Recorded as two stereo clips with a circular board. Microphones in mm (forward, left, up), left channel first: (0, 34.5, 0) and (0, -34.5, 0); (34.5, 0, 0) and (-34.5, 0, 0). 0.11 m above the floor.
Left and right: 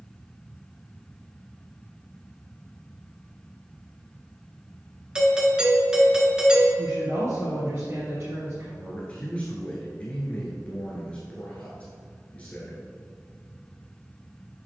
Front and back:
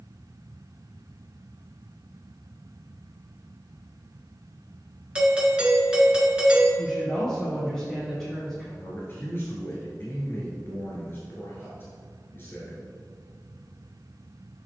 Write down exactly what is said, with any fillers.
You should also understand the terms A recused would aim a thorn in his door hut, you say.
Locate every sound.
5.2 s a doorbell: 140° right, 1.5 m
6.8 s a woman speaking: 80° right, 2.5 m
8.8 s a man speaking: 30° left, 1.5 m